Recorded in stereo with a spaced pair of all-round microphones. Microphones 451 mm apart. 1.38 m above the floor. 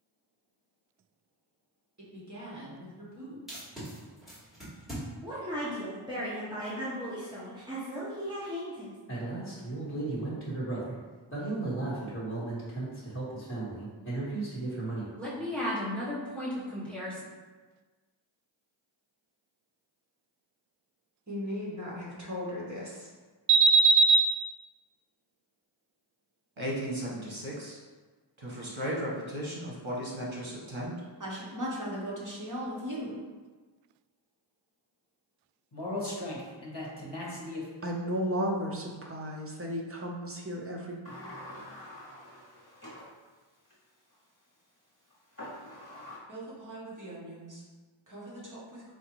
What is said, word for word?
It began with her boots. What an idea to bury him by an unholy stone, as though he had hanged him. At last, the old lady went to her brother, but he only laughed at her well-meant attempts to help his family and refused to give her money. Let me add another point of comparison. He need not have told her this. eighteen seventy-six. To frustrate repetition of body snatcher's attempt. I should much rather go to Chillon with you. Moral strength and that tenacity of... I'm no longer surprised that he comes here every day. Fill the pie with the onions. Cover the top with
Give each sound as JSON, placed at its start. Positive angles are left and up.
{"t": 2.0, "sound": "a woman speaking", "side_deg": -35, "distance_m": 1.3}
{"t": 3.5, "sound": "tape being pulled", "side_deg": 0, "distance_m": 1.6}
{"t": 5.2, "sound": "a woman speaking", "side_deg": -10, "distance_m": 0.7}
{"t": 9.1, "sound": "a man speaking", "side_deg": 25, "distance_m": 1.3}
{"t": 15.2, "sound": "a woman speaking", "side_deg": 5, "distance_m": 0.9}
{"t": 21.3, "sound": "a woman speaking", "side_deg": -35, "distance_m": 1.1}
{"t": 23.5, "sound": "an alarm", "side_deg": -60, "distance_m": 0.8}
{"t": 26.6, "sound": "a man speaking", "side_deg": -75, "distance_m": 1.1}
{"t": 31.2, "sound": "a woman speaking", "side_deg": -40, "distance_m": 0.8}
{"t": 35.7, "sound": "a man speaking", "side_deg": 60, "distance_m": 1.0}
{"t": 37.8, "sound": "a woman speaking", "side_deg": -30, "distance_m": 0.5}
{"t": 41.0, "sound": "a sliding door", "side_deg": 30, "distance_m": 1.3}
{"t": 46.3, "sound": "a woman speaking", "side_deg": -40, "distance_m": 0.9}